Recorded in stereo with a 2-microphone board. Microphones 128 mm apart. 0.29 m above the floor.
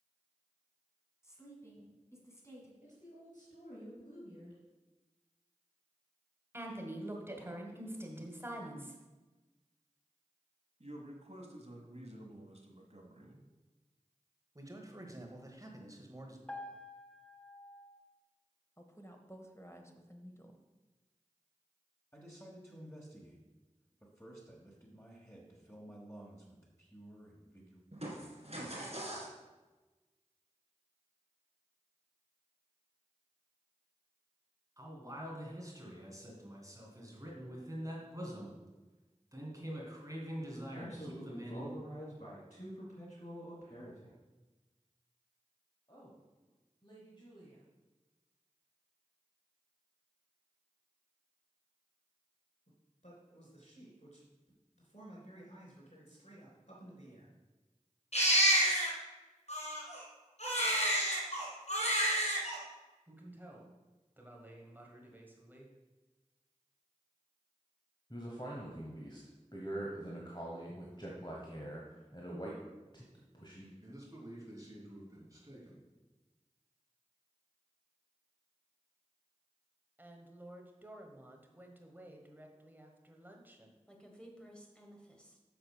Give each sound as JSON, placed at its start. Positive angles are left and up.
{"t": 1.2, "sound": "a woman speaking", "side_deg": 20, "distance_m": 2.0}
{"t": 2.8, "sound": "a woman speaking", "side_deg": 75, "distance_m": 4.0}
{"t": 6.5, "sound": "a woman speaking", "side_deg": -20, "distance_m": 1.5}
{"t": 10.8, "sound": "a man speaking", "side_deg": -55, "distance_m": 1.5}
{"t": 14.6, "sound": "a man speaking", "side_deg": -25, "distance_m": 1.2}
{"t": 16.5, "sound": "a piano", "side_deg": 10, "distance_m": 1.0}
{"t": 18.8, "sound": "a woman speaking", "side_deg": 20, "distance_m": 1.0}
{"t": 22.1, "sound": "a man speaking", "side_deg": 20, "distance_m": 1.4}
{"t": 27.9, "sound": "crushing", "side_deg": -55, "distance_m": 1.9}
{"t": 34.8, "sound": "a man speaking", "side_deg": -25, "distance_m": 2.5}
{"t": 40.7, "sound": "a man speaking", "side_deg": 65, "distance_m": 2.5}
{"t": 45.9, "sound": "a woman speaking", "side_deg": 35, "distance_m": 1.9}
{"t": 52.7, "sound": "a man speaking", "side_deg": 65, "distance_m": 3.5}
{"t": 58.1, "sound": "a baby crying", "side_deg": 60, "distance_m": 4.0}
{"t": 63.1, "sound": "a man speaking", "side_deg": -15, "distance_m": 1.6}
{"t": 68.1, "sound": "a man speaking", "side_deg": 35, "distance_m": 1.3}
{"t": 73.8, "sound": "a man speaking", "side_deg": -25, "distance_m": 3.0}
{"t": 80.0, "sound": "a woman speaking", "side_deg": -15, "distance_m": 1.2}
{"t": 83.9, "sound": "a woman speaking", "side_deg": 5, "distance_m": 1.5}